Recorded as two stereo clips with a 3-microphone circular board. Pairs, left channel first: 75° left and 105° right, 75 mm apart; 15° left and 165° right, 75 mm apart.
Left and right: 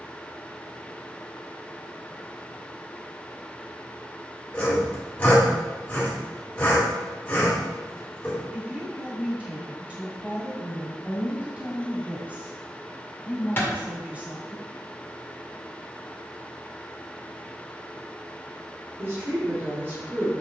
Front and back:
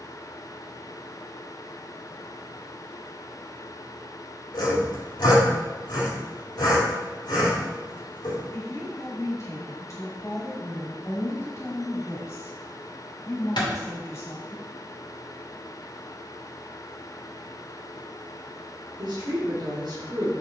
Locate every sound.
4.5 s sawing: 5° left, 3 m
8.5 s a woman speaking: 35° right, 2.5 m
13.6 s a clap: 15° left, 2 m
19.0 s a woman speaking: 155° right, 3 m